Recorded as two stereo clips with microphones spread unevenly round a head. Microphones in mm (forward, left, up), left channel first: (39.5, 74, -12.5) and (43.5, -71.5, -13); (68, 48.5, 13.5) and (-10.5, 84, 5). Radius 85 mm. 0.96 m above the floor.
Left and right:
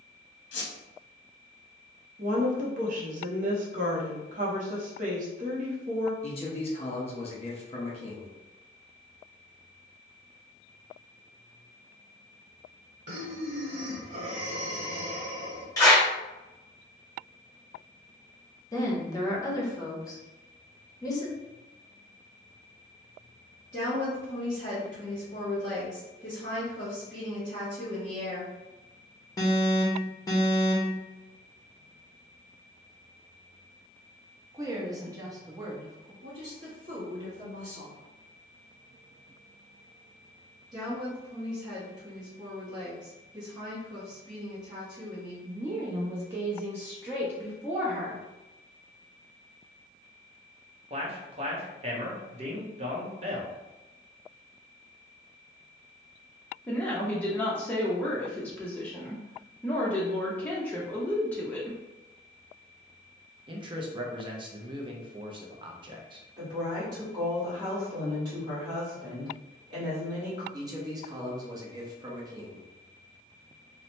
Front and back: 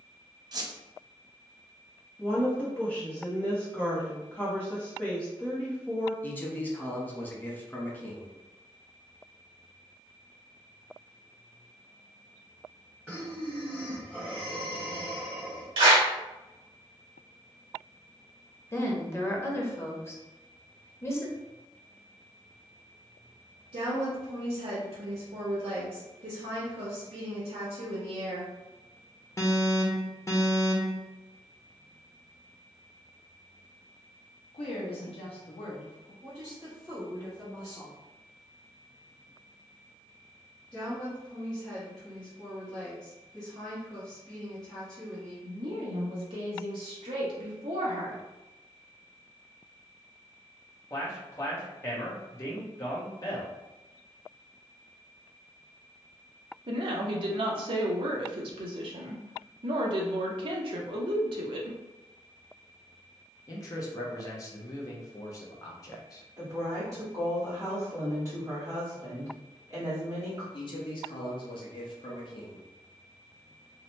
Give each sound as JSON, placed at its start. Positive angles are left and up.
{"t": 0.5, "sound": "a squeak", "azimuth_deg": 115, "distance_m": 0.7}
{"t": 2.2, "sound": "a woman speaking", "azimuth_deg": -105, "distance_m": 0.7}
{"t": 6.2, "sound": "a man speaking", "azimuth_deg": 45, "distance_m": 0.9}
{"t": 13.1, "sound": "breathing", "azimuth_deg": -95, "distance_m": 1.0}
{"t": 15.8, "sound": "a clap", "azimuth_deg": 165, "distance_m": 1.2}
{"t": 18.7, "sound": "a woman speaking", "azimuth_deg": 35, "distance_m": 0.9}
{"t": 23.7, "sound": "a woman speaking", "azimuth_deg": 165, "distance_m": 0.9}
{"t": 29.4, "sound": "an alarm", "azimuth_deg": 30, "distance_m": 0.7}
{"t": 34.5, "sound": "a woman speaking", "azimuth_deg": -20, "distance_m": 0.8}
{"t": 36.2, "sound": "a woman speaking", "azimuth_deg": -130, "distance_m": 1.2}
{"t": 40.7, "sound": "a woman speaking", "azimuth_deg": -110, "distance_m": 0.8}
{"t": 45.4, "sound": "a woman speaking", "azimuth_deg": -165, "distance_m": 0.8}
{"t": 50.9, "sound": "a man speaking", "azimuth_deg": -70, "distance_m": 0.8}
{"t": 56.7, "sound": "a woman speaking", "azimuth_deg": 175, "distance_m": 0.5}
{"t": 63.5, "sound": "a man speaking", "azimuth_deg": -55, "distance_m": 0.5}
{"t": 66.4, "sound": "a woman speaking", "azimuth_deg": -155, "distance_m": 1.3}
{"t": 70.5, "sound": "a man speaking", "azimuth_deg": -30, "distance_m": 0.8}